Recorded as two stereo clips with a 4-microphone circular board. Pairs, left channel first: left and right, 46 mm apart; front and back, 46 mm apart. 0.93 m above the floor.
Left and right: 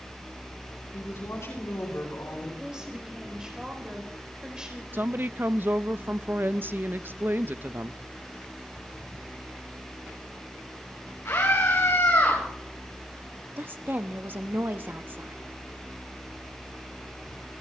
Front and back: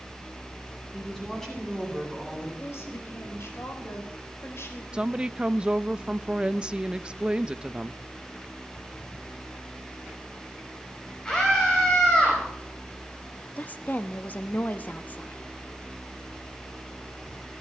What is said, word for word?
He was watching it over all this and became stronger, finishing. Somebody comes over from Forensi and explains it to them. Ah! Just then there was a noise outside.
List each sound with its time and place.
0.9 s a woman speaking: 85° left, 9 m
2.6 s a woman speaking: 15° right, 4 m
4.9 s a woman speaking: 115° right, 0.5 m
11.2 s a scream: 75° left, 5.5 m
13.6 s a woman speaking: 50° right, 1.0 m